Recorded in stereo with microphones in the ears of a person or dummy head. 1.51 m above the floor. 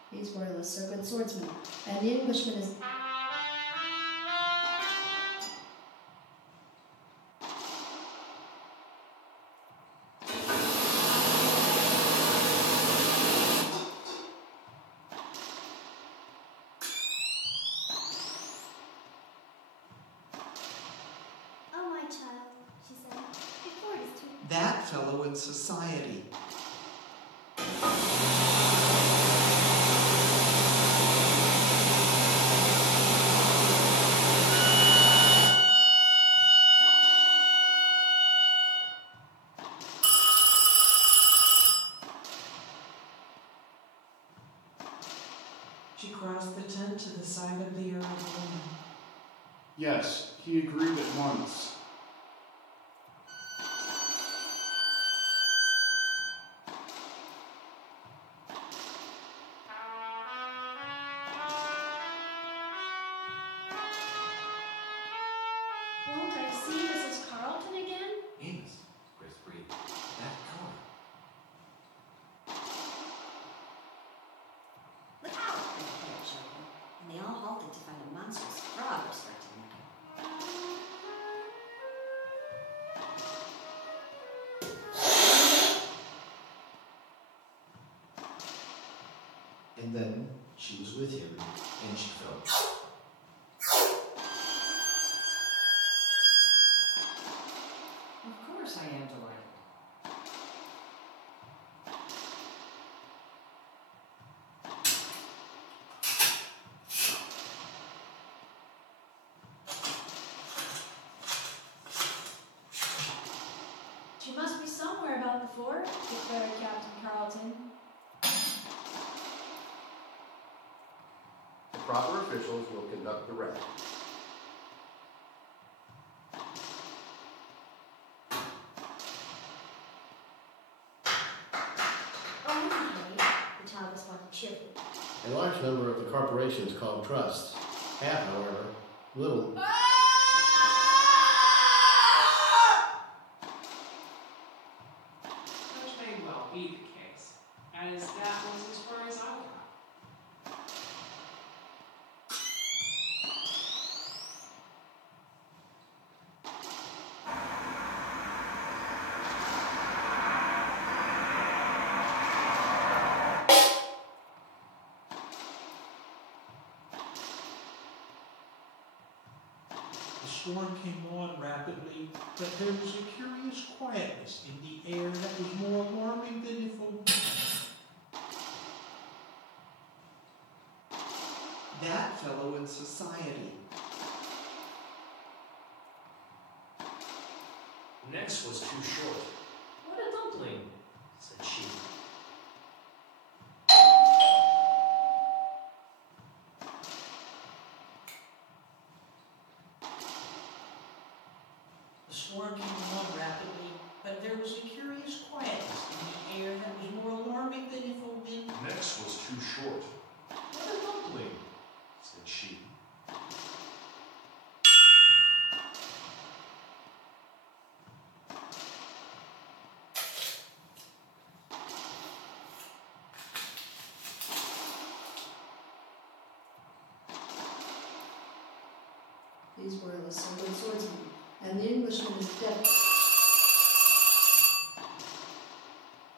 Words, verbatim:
These royalists are good swordsmen, and the Englishman is... That fellow in society. She crossed the tent to the side of the Earl of Woman. Yes, he agreed at once. Won't I see Missus Carlton again? Amos, Chris Breed, that car. Look out! I heard a chuckle, and they all halted to find a monstrous frog obstructing them. And then she was with him, and she fell. I am delighted. She must be somewhere about the fort, declared Captain Carlton. The proper officials will conduct the rest. A large number of the corporations called trusts have, however, little... Ah! Which may well be the case, as that was as far as I got. The storm came on rapidly, but there was a curious quietness in the air that was more alarming than if a... That fellow in society. Next was too short. What a dumpling, said she. The storm came on rapidly, but there was a curious quietness in the air that was more alarming than if a wind... Next was too short. What a dumpling, said she. These royalists are good swordsmen, and the Englishman is dead.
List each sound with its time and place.
0.1 s a woman speaking: centre (ahead or behind), 1.0 m
2.8 s a trumpet: 20° right (ahead or behind), 1.1 m
5.4 s a guitar: 70° left (ahead or behind), 1.7 m
10.3 s a hair dryer: 50° left (ahead or behind), 1.9 m
13.7 s dishes clattering: 70° left (ahead or behind), 1.4 m
16.8 s a camera shutter: 10° right (ahead or behind), 0.6 m
21.7 s a woman speaking: 40° left (ahead or behind), 0.6 m
24.4 s a woman speaking: 70° right (ahead or behind), 0.7 m
27.6 s a hair dryer: 5° left (ahead or behind), 0.8 m
34.5 s a violin: 60° right (ahead or behind), 1.2 m
40.0 s a phone ringing: 65° right (ahead or behind), 0.9 m
46.0 s a woman speaking: 5° left (ahead or behind), 0.8 m
49.8 s a man speaking: 25° left (ahead or behind), 0.9 m
53.3 s a violin: 5° left (ahead or behind), 1.2 m
59.7 s a trumpet: 10° left (ahead or behind), 1.2 m
66.1 s a woman speaking: 5° right (ahead or behind), 0.9 m
68.4 s a man speaking: 5° left (ahead or behind), 1.8 m
75.2 s a woman speaking: 5° right (ahead or behind), 0.6 m
80.0 s a flute: 40° left (ahead or behind), 1.1 m
84.6 s a hiss: 5° right (ahead or behind), 0.5 m
89.8 s a man speaking: 75° left (ahead or behind), 1.6 m
92.5 s tape being pulled: 20° right (ahead or behind), 0.8 m
94.2 s a violin: 15° right (ahead or behind), 0.5 m
98.2 s a man speaking: 20° left (ahead or behind), 1.4 m
104.8 s a camera shutter: 55° left (ahead or behind), 1.7 m
109.7 s scissors: 20° right (ahead or behind), 0.6 m
114.2 s a woman speaking: 65° left (ahead or behind), 0.9 m
118.2 s cutlery clinking: 50° left (ahead or behind), 1.2 m
121.7 s a man speaking: 20° left (ahead or behind), 0.5 m
128.3 s a thud: 35° left (ahead or behind), 1.6 m
131.1 s a clap: 35° left (ahead or behind), 2.0 m
132.4 s a woman speaking: 20° left (ahead or behind), 1.0 m
135.2 s a man speaking: 20° right (ahead or behind), 0.7 m
139.6 s a shout: 15° left (ahead or behind), 1.3 m
145.7 s a woman speaking: 45° left (ahead or behind), 1.3 m
152.3 s a camera shutter: 10° right (ahead or behind), 1.5 m
157.2 s a bird: 10° right (ahead or behind), 1.1 m
163.5 s a snare drum: 20° left (ahead or behind), 1.0 m
170.2 s a man speaking: 60° left (ahead or behind), 1.3 m
177.1 s cutlery clinking: 20° right (ahead or behind), 1.1 m
181.7 s a woman speaking: 85° right, 0.6 m
188.0 s a man speaking: 45° left (ahead or behind), 1.9 m
193.7 s a doorbell: 45° left (ahead or behind), 1.1 m
198.1 s a finger snap: 20° right (ahead or behind), 0.5 m
202.1 s a man speaking: 80° left, 1.6 m
208.5 s a man speaking: 10° right (ahead or behind), 1.2 m
214.6 s a chime: 40° right (ahead or behind), 0.5 m
219.9 s chewing: 5° right (ahead or behind), 0.5 m
223.1 s crumpling: 5° left (ahead or behind), 0.6 m
229.6 s a woman speaking: 75° left (ahead or behind), 1.4 m
232.6 s a phone ringing: 15° left (ahead or behind), 1.4 m